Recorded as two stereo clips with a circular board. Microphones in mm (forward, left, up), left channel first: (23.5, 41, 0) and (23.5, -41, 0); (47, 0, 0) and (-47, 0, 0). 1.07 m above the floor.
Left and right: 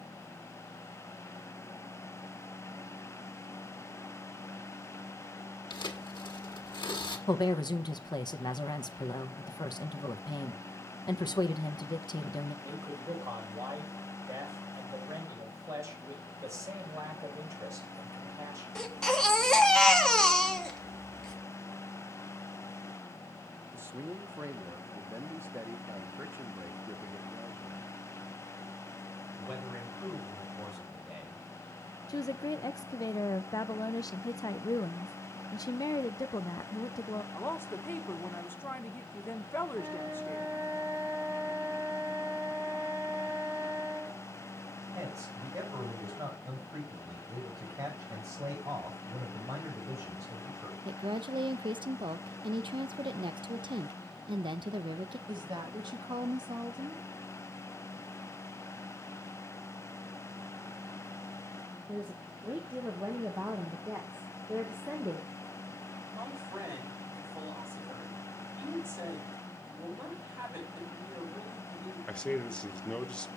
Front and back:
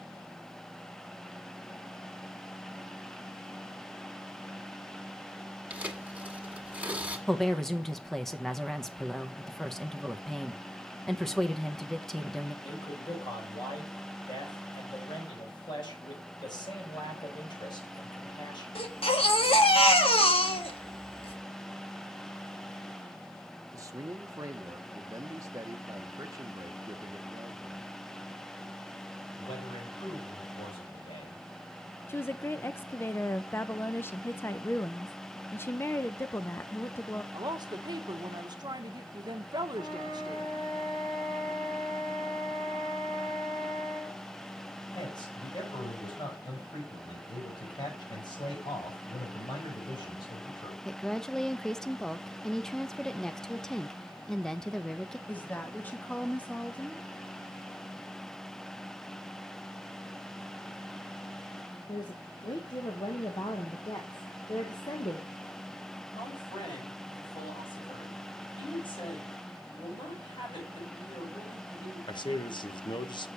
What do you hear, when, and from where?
5.7 s tearing paper: 105° left, 1.7 m
7.3 s a woman speaking: 85° left, 1.0 m
12.6 s a man speaking: 40° right, 5 m
18.8 s a baby crying: 10° left, 1.5 m
23.7 s a man speaking: 140° right, 0.8 m
29.4 s a man speaking: 5° right, 5.5 m
32.1 s a woman speaking: 60° left, 0.5 m
37.3 s a woman speaking: 150° left, 0.9 m
39.7 s a flute: 15° right, 6 m
45.0 s a man speaking: 40° right, 5.5 m
50.9 s a woman speaking: 85° right, 0.6 m
55.3 s a woman speaking: 70° right, 1.8 m
61.9 s a woman speaking: 30° right, 1.2 m
66.1 s a man speaking: 30° right, 6.5 m
72.1 s a man speaking: 15° left, 1.0 m